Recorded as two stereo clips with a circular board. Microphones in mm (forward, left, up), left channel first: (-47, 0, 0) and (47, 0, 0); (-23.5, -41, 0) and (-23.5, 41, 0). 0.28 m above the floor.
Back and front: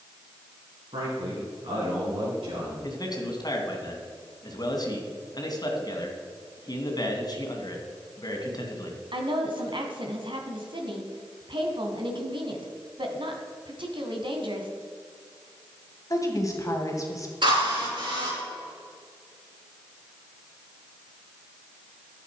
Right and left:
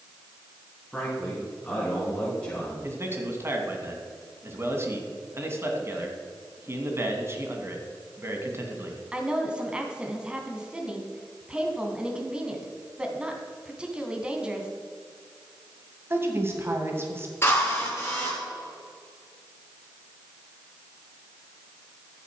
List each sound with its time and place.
0.9 s a man speaking: 5° right, 3.5 m; by 2.7 s 15° right, 6 m
2.8 s a man speaking: 145° left, 2 m
9.1 s a woman speaking: 15° left, 2 m
16.1 s a woman speaking: 140° left, 2 m
17.4 s a drill: 30° right, 5 m